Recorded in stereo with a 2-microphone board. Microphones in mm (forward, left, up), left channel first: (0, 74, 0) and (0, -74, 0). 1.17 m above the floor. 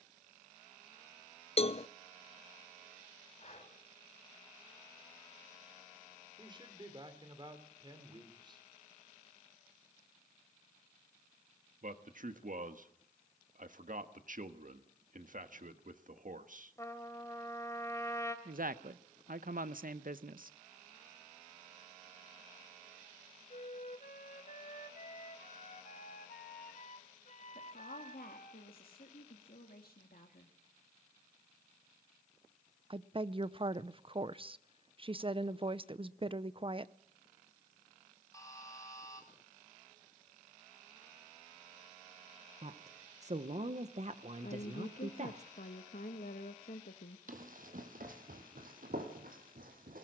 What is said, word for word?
We should be back in about ten weeks. But the truth was, I forgot the children, infatuate with the horse. Exactly. I come on the same business. But for all that, there was a certain exhilaration about her. I beg your pardon, of course, she said in a voice that was bitterly quiet. But so long as that one does not confess. By your kind letter of sympathy.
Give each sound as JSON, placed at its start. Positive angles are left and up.
{"t": 1.6, "sound": "a cowbell", "side_deg": 45, "distance_m": 0.5}
{"t": 3.4, "sound": "breathing", "side_deg": 45, "distance_m": 5.5}
{"t": 6.4, "sound": "a man speaking", "side_deg": -30, "distance_m": 3.0}
{"t": 11.8, "sound": "a man speaking", "side_deg": -65, "distance_m": 1.3}
{"t": 16.8, "sound": "a trumpet", "side_deg": 20, "distance_m": 1.8}
{"t": 18.4, "sound": "a woman speaking", "side_deg": -70, "distance_m": 0.8}
{"t": 23.5, "sound": "a flute", "side_deg": 65, "distance_m": 1.6}
{"t": 27.6, "sound": "a woman speaking", "side_deg": 85, "distance_m": 1.8}
{"t": 32.9, "sound": "a woman speaking", "side_deg": -35, "distance_m": 0.6}
{"t": 38.3, "sound": "a buzzer", "side_deg": 20, "distance_m": 4.0}
{"t": 42.6, "sound": "a woman speaking", "side_deg": -50, "distance_m": 0.9}
{"t": 44.4, "sound": "a woman speaking", "side_deg": 85, "distance_m": 1.0}
{"t": 47.3, "sound": "running footsteps", "side_deg": -65, "distance_m": 2.5}